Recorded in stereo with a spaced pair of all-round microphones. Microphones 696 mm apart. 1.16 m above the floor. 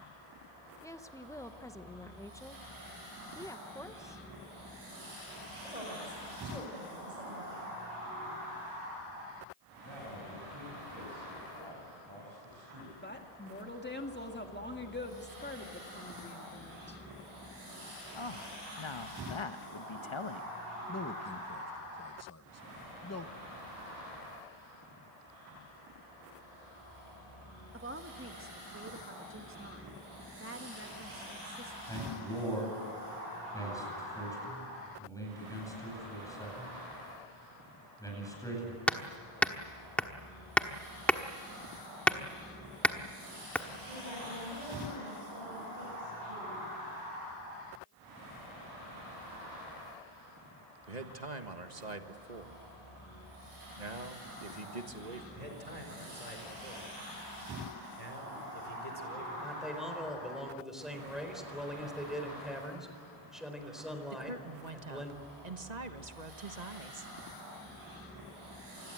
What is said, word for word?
Yes, we will presently, Aunt Rachel. Yeah, of course. But mortal damsels have long ago discarded the clumsy implement. Oh, now that would be telling. No implement, cried Cyrus. No. Of all the things that played upon the Duke's mind, that in reference to his sister. And war, answered the first, and leaned against her for a second. Then he straightened. We had time on our side before. Now, if he gets away from we had time on our side before. Now, if he gets away from not they not all belong to the same race, dwelling as they did in caverns, shunning the sunlight. The curtain went up, and Cyrus rubbed his eyes.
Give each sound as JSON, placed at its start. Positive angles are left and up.
{"t": 0.8, "sound": "a woman speaking", "side_deg": 5, "distance_m": 1.0}
{"t": 5.6, "sound": "a woman speaking", "side_deg": -70, "distance_m": 5.5}
{"t": 9.8, "sound": "a man speaking", "side_deg": -35, "distance_m": 7.0}
{"t": 13.0, "sound": "a woman speaking", "side_deg": 15, "distance_m": 1.8}
{"t": 18.2, "sound": "a man speaking", "side_deg": 45, "distance_m": 1.0}
{"t": 20.9, "sound": "a man speaking", "side_deg": 20, "distance_m": 1.0}
{"t": 27.7, "sound": "a woman speaking", "side_deg": -20, "distance_m": 1.7}
{"t": 31.9, "sound": "a man speaking", "side_deg": 5, "distance_m": 9.5}
{"t": 38.9, "sound": "hammering", "side_deg": 0, "distance_m": 1.2}
{"t": 43.9, "sound": "a woman speaking", "side_deg": -85, "distance_m": 7.5}
{"t": 50.9, "sound": "a man speaking", "side_deg": -75, "distance_m": 1.7}
{"t": 55.4, "sound": "a man speaking", "side_deg": -65, "distance_m": 5.0}
{"t": 59.4, "sound": "a man speaking", "side_deg": 0, "distance_m": 4.0}
{"t": 64.1, "sound": "a woman speaking", "side_deg": -70, "distance_m": 1.5}